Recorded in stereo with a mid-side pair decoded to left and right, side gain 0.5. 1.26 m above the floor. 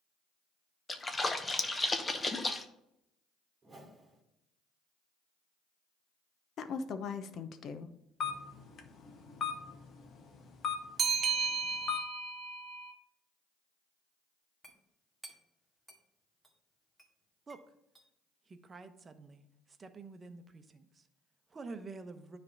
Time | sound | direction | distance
0.9 | a splash | 20° left | 0.9 m
3.6 | a whoosh | 25° right | 1.7 m
6.6 | a woman speaking | 60° left | 0.8 m
8.2 | a camera shutter | 50° left | 1.1 m
11.0 | a bell | 45° right | 0.7 m
14.6 | a clink | straight ahead | 1.8 m
17.5 | a woman speaking | 35° right | 0.9 m